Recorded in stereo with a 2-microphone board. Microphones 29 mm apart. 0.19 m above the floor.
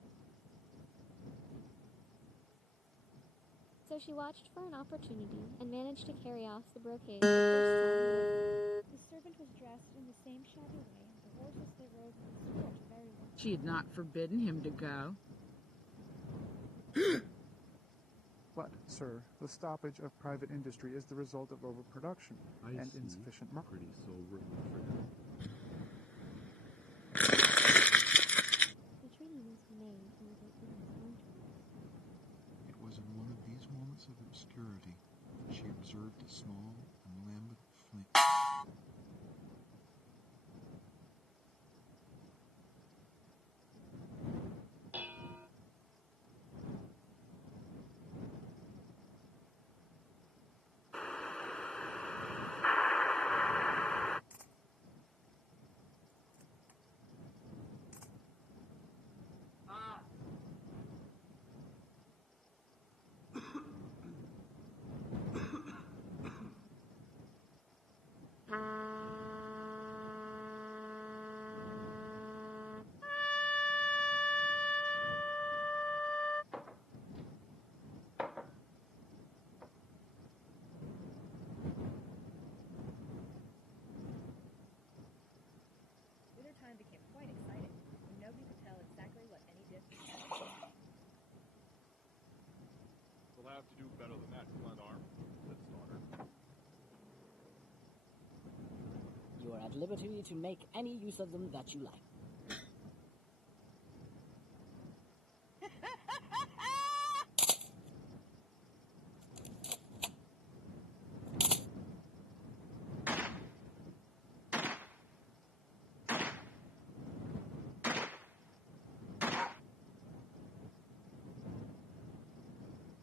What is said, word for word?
So she watched for an opportunity and managed to carry off the brocade the first time. The servant was dressed in the same shabby way, and the horses they rode in the sport very well. She had not forbidden him to go. But, sir, the stoppage of private industry is the result of overproduction I and see. insufficient market. Pretty sober for him. The treaty must be made to look at his own terms. It was in one of these moments of obscurity that she observed a small and lambent flame. Became quite excited, and nobody could tell exactly what any dish was. We'll have to do better than that, Glenarm, said Stoddard. You are at liberty to make any use of them that you like.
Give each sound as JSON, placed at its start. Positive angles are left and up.
{"t": 3.9, "sound": "a woman speaking", "side_deg": 45}
{"t": 7.2, "sound": "a guitar", "side_deg": -15}
{"t": 8.9, "sound": "a woman speaking", "side_deg": 55}
{"t": 13.4, "sound": "a woman speaking", "side_deg": 40}
{"t": 16.9, "sound": "a gasp", "side_deg": 10}
{"t": 18.6, "sound": "a man speaking", "side_deg": -25}
{"t": 22.6, "sound": "a man speaking", "side_deg": 45}
{"t": 25.4, "sound": "crumpling", "side_deg": 60}
{"t": 29.0, "sound": "a woman speaking", "side_deg": -20}
{"t": 32.6, "sound": "a man speaking", "side_deg": -25}
{"t": 38.1, "sound": "a snare drum", "side_deg": 15}
{"t": 44.9, "sound": "dishes clattering", "side_deg": -60}
{"t": 50.9, "sound": "an explosion", "side_deg": 40}
{"t": 54.3, "sound": "a camera shutter", "side_deg": -70}
{"t": 59.7, "sound": "a scream", "side_deg": -15}
{"t": 63.3, "sound": "a cough", "side_deg": 5}
{"t": 68.5, "sound": "a trumpet", "side_deg": -55}
{"t": 73.0, "sound": "a trumpet", "side_deg": 40}
{"t": 76.5, "sound": "a clink", "side_deg": -25}
{"t": 86.4, "sound": "a woman speaking", "side_deg": 50}
{"t": 89.9, "sound": "a splash", "side_deg": 70}
{"t": 93.4, "sound": "a man speaking", "side_deg": -45}
{"t": 96.1, "sound": "a sliding door", "side_deg": -70}
{"t": 99.4, "sound": "a man speaking", "side_deg": -70}
{"t": 102.4, "sound": "a whoosh", "side_deg": -50}
{"t": 105.6, "sound": "laughter", "side_deg": -25}
{"t": 107.4, "sound": "a camera shutter", "side_deg": -20}
{"t": 113.1, "sound": "a gunshot", "side_deg": -85}
{"t": 119.3, "sound": "a dog barking", "side_deg": 0}